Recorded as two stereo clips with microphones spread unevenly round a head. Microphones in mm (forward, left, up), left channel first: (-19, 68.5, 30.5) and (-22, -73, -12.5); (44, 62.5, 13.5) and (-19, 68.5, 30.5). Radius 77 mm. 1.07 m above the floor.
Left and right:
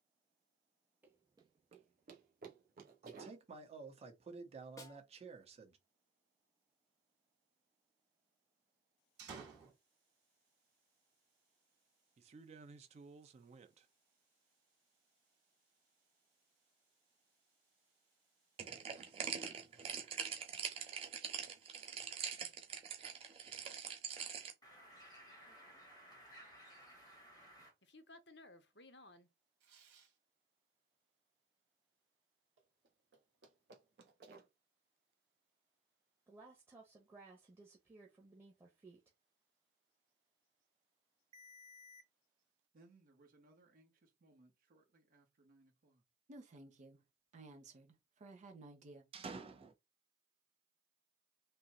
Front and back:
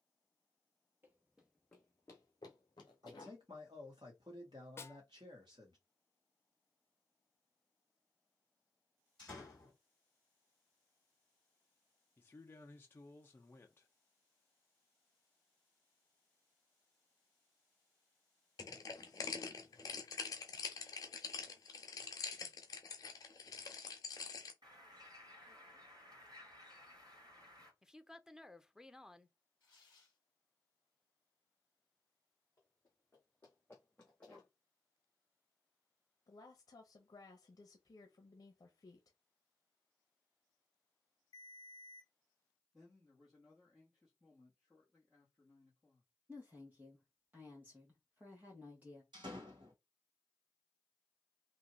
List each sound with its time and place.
1.0 s running footsteps: 175° left, 1.3 m; by 3.4 s 45° right, 2.5 m
3.0 s a man speaking: 140° right, 1.2 m
4.8 s a snare drum: 45° left, 0.7 m
9.2 s a door slam: 90° right, 3 m
12.2 s a man speaking: 60° right, 0.8 m
18.6 s crushing: 35° right, 0.9 m
24.6 s a bird: 155° left, 2.5 m
27.8 s a woman speaking: 85° left, 0.8 m
29.6 s tearing paper: 90° right, 3 m
32.6 s running footsteps: 85° right, 2.5 m; by 34.5 s 100° right, 1.4 m
36.3 s a woman speaking: 20° right, 1.0 m
41.3 s a ringtone: 35° right, 1.7 m
42.7 s a man speaking: 95° right, 1.7 m
46.3 s a woman speaking: 110° right, 1.4 m
49.1 s a door slam: 145° right, 0.8 m